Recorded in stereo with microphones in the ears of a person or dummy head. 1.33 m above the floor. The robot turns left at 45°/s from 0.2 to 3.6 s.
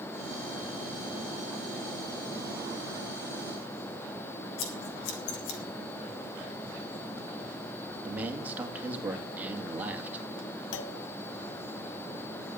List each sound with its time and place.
4.6 s scissors: 75° left (ahead or behind), 6 m
8.1 s a man speaking: 10° right (ahead or behind), 3 m
10.7 s a clunk: 70° left (ahead or behind), 1.5 m